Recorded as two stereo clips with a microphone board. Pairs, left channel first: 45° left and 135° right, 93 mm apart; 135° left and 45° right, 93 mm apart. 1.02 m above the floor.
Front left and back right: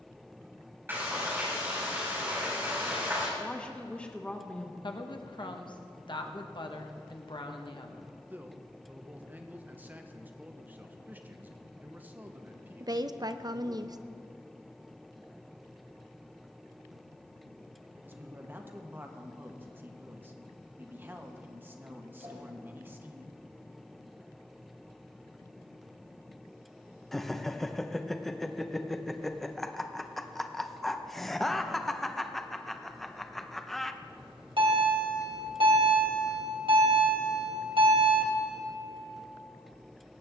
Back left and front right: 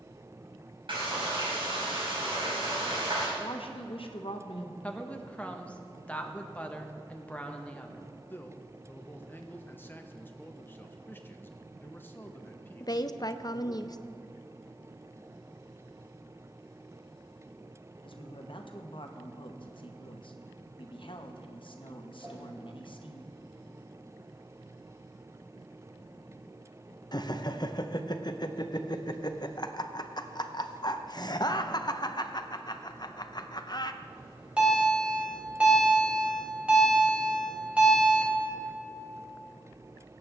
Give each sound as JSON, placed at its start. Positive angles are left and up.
{"t": 0.9, "sound": "frying", "azimuth_deg": -70, "distance_m": 4.5}
{"t": 3.4, "sound": "a woman speaking", "azimuth_deg": 120, "distance_m": 1.1}
{"t": 4.8, "sound": "a woman speaking", "azimuth_deg": 60, "distance_m": 1.1}
{"t": 8.3, "sound": "a man speaking", "azimuth_deg": 180, "distance_m": 0.8}
{"t": 12.8, "sound": "a woman speaking", "azimuth_deg": 180, "distance_m": 0.5}
{"t": 18.0, "sound": "a man speaking", "azimuth_deg": 160, "distance_m": 1.0}
{"t": 22.2, "sound": "a whoosh", "azimuth_deg": -100, "distance_m": 2.5}
{"t": 27.1, "sound": "laughter", "azimuth_deg": 130, "distance_m": 0.7}
{"t": 34.0, "sound": "a bell", "azimuth_deg": -120, "distance_m": 2.5}